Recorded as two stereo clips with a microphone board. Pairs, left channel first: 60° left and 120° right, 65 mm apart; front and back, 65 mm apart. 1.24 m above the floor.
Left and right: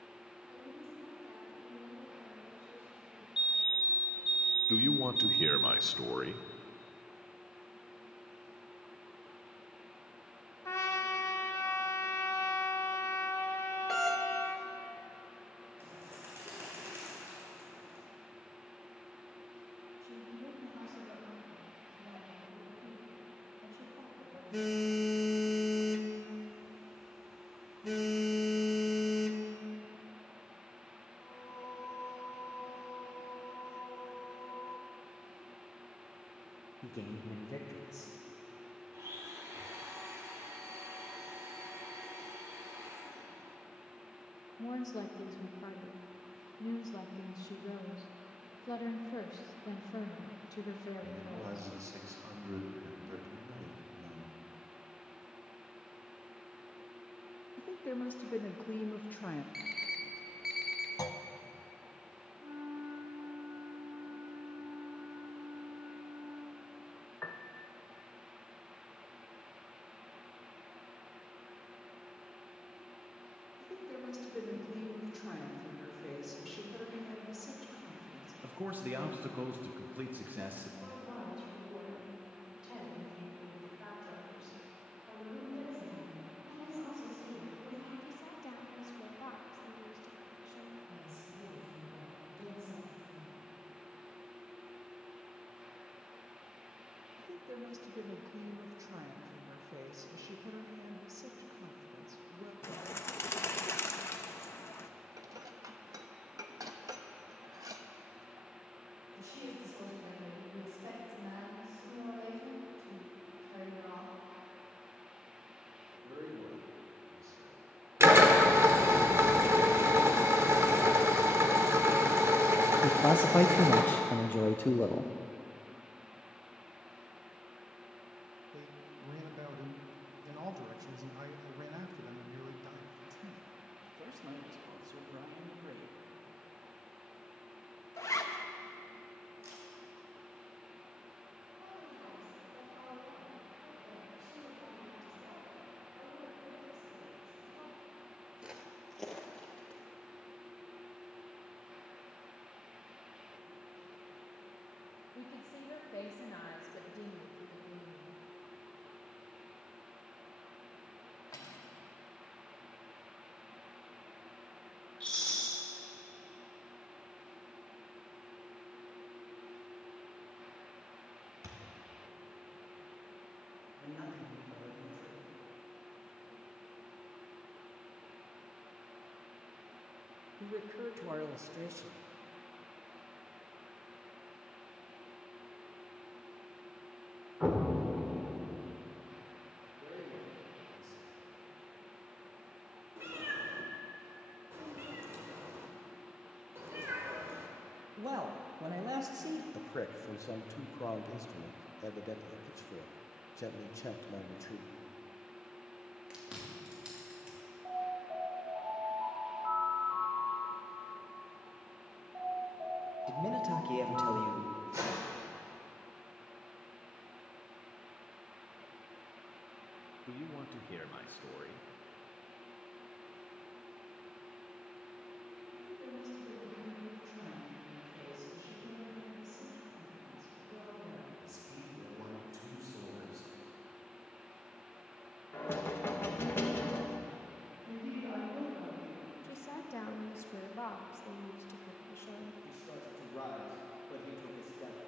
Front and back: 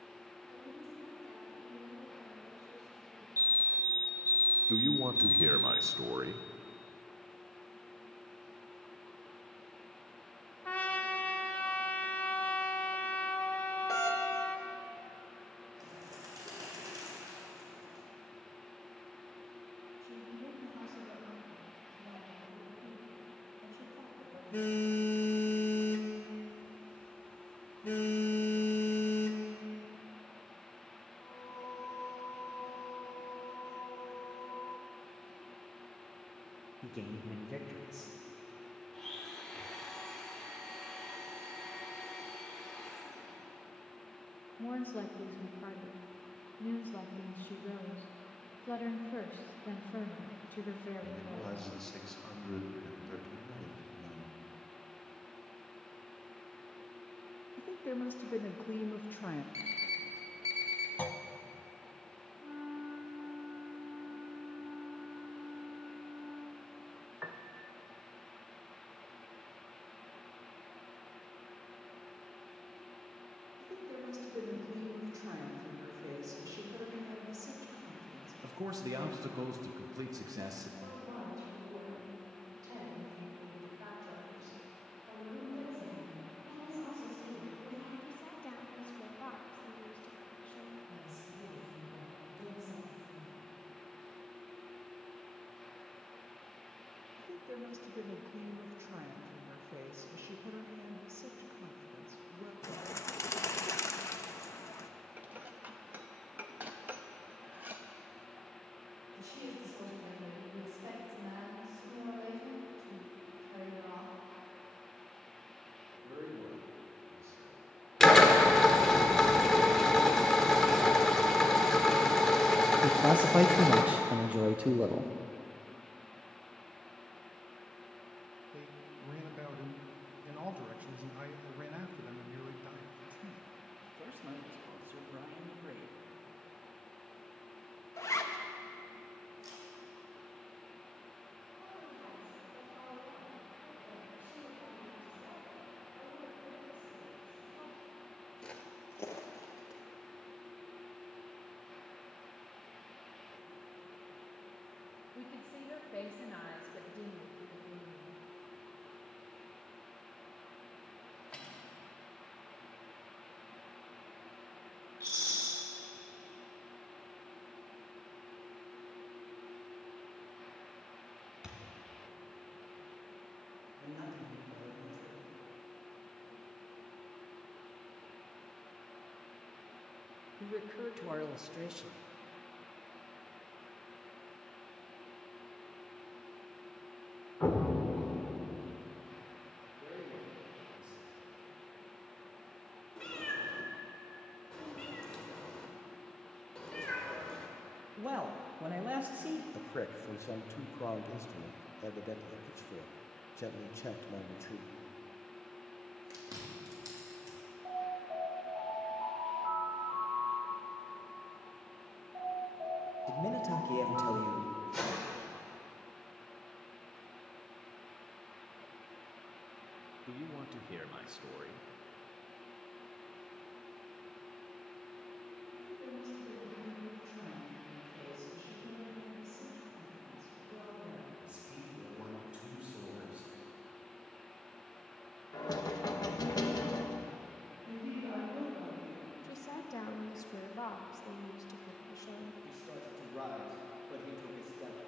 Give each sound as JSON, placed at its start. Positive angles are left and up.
{"t": 0.5, "sound": "a woman speaking", "azimuth_deg": -150, "distance_m": 4.0}
{"t": 3.4, "sound": "a fire alarm", "azimuth_deg": 165, "distance_m": 2.0}
{"t": 4.7, "sound": "a man speaking", "azimuth_deg": 145, "distance_m": 0.5}
{"t": 10.7, "sound": "a trumpet", "azimuth_deg": 50, "distance_m": 0.7}
{"t": 13.9, "sound": "a doorbell", "azimuth_deg": -30, "distance_m": 1.8}
{"t": 15.8, "sound": "a bird", "azimuth_deg": -170, "distance_m": 3.5}
{"t": 20.0, "sound": "a woman speaking", "azimuth_deg": -150, "distance_m": 3.0}
{"t": 24.5, "sound": "a phone buzzing", "azimuth_deg": -30, "distance_m": 1.1}
{"t": 31.2, "sound": "singing", "azimuth_deg": 25, "distance_m": 0.9}
{"t": 36.8, "sound": "a man speaking", "azimuth_deg": 95, "distance_m": 1.0}
{"t": 38.9, "sound": "a blender", "azimuth_deg": -85, "distance_m": 1.8}
{"t": 44.6, "sound": "a woman speaking", "azimuth_deg": 60, "distance_m": 1.1}
{"t": 51.0, "sound": "a man speaking", "azimuth_deg": -85, "distance_m": 1.6}
{"t": 57.6, "sound": "a woman speaking", "azimuth_deg": 25, "distance_m": 0.6}
{"t": 59.5, "sound": "an alarm clock", "azimuth_deg": 160, "distance_m": 1.2}
{"t": 61.0, "sound": "a clunk", "azimuth_deg": 65, "distance_m": 0.6}
{"t": 62.4, "sound": "a flute", "azimuth_deg": -115, "distance_m": 0.7}
{"t": 67.2, "sound": "a piano", "azimuth_deg": 120, "distance_m": 0.6}
{"t": 73.6, "sound": "a woman speaking", "azimuth_deg": 150, "distance_m": 3.0}
{"t": 78.4, "sound": "a man speaking", "azimuth_deg": 180, "distance_m": 1.0}
{"t": 80.8, "sound": "a woman speaking", "azimuth_deg": 160, "distance_m": 5.5}
{"t": 85.5, "sound": "a woman speaking", "azimuth_deg": -150, "distance_m": 6.5}
{"t": 88.0, "sound": "a woman speaking", "azimuth_deg": 65, "distance_m": 1.8}
{"t": 90.9, "sound": "a woman speaking", "azimuth_deg": -160, "distance_m": 6.0}
{"t": 97.2, "sound": "a woman speaking", "azimuth_deg": -135, "distance_m": 1.2}
{"t": 102.6, "sound": "a bird", "azimuth_deg": 25, "distance_m": 0.7}
{"t": 105.2, "sound": "dishes clattering", "azimuth_deg": -120, "distance_m": 0.9}
{"t": 109.1, "sound": "a woman speaking", "azimuth_deg": -150, "distance_m": 5.5}
{"t": 116.0, "sound": "a man speaking", "azimuth_deg": -140, "distance_m": 2.5}
{"t": 118.0, "sound": "a drill", "azimuth_deg": -85, "distance_m": 1.4}
{"t": 122.8, "sound": "a man speaking", "azimuth_deg": 115, "distance_m": 0.5}
{"t": 128.5, "sound": "a man speaking", "azimuth_deg": -115, "distance_m": 1.0}
{"t": 133.8, "sound": "a man speaking", "azimuth_deg": -125, "distance_m": 1.3}
{"t": 138.0, "sound": "a zipper", "azimuth_deg": 35, "distance_m": 0.9}
{"t": 139.4, "sound": "a camera shutter", "azimuth_deg": -165, "distance_m": 4.0}
{"t": 141.6, "sound": "a woman speaking", "azimuth_deg": -115, "distance_m": 6.5}
{"t": 148.4, "sound": "footsteps", "azimuth_deg": -65, "distance_m": 1.3}
{"t": 155.2, "sound": "a woman speaking", "azimuth_deg": 70, "distance_m": 0.9}
{"t": 161.3, "sound": "cutlery clinking", "azimuth_deg": 70, "distance_m": 1.3}
{"t": 165.0, "sound": "a rattle", "azimuth_deg": 140, "distance_m": 5.0}
{"t": 171.4, "sound": "a thud", "azimuth_deg": -100, "distance_m": 2.5}
{"t": 173.8, "sound": "a man speaking", "azimuth_deg": 175, "distance_m": 4.0}
{"t": 180.4, "sound": "a man speaking", "azimuth_deg": -105, "distance_m": 0.8}
{"t": 187.4, "sound": "an explosion", "azimuth_deg": -50, "distance_m": 1.3}
{"t": 189.8, "sound": "a man speaking", "azimuth_deg": -105, "distance_m": 3.5}
{"t": 193.0, "sound": "a cat meowing", "azimuth_deg": -80, "distance_m": 1.7}
{"t": 198.0, "sound": "a man speaking", "azimuth_deg": -115, "distance_m": 0.9}
{"t": 199.5, "sound": "a man speaking", "azimuth_deg": 35, "distance_m": 0.9}
{"t": 206.1, "sound": "chewing", "azimuth_deg": 165, "distance_m": 3.0}
{"t": 207.7, "sound": "an alarm", "azimuth_deg": -165, "distance_m": 6.5}
{"t": 213.1, "sound": "a man speaking", "azimuth_deg": -45, "distance_m": 1.2}
{"t": 214.7, "sound": "a whoosh", "azimuth_deg": -90, "distance_m": 4.0}
{"t": 220.1, "sound": "a man speaking", "azimuth_deg": 110, "distance_m": 0.7}
{"t": 225.5, "sound": "a woman speaking", "azimuth_deg": -140, "distance_m": 6.0}
{"t": 231.2, "sound": "a man speaking", "azimuth_deg": -110, "distance_m": 4.5}
{"t": 235.3, "sound": "knocking", "azimuth_deg": 10, "distance_m": 0.9}
{"t": 237.7, "sound": "a woman speaking", "azimuth_deg": -155, "distance_m": 3.5}
{"t": 239.2, "sound": "a woman speaking", "azimuth_deg": 15, "distance_m": 1.1}
{"t": 242.4, "sound": "a man speaking", "azimuth_deg": 110, "distance_m": 1.9}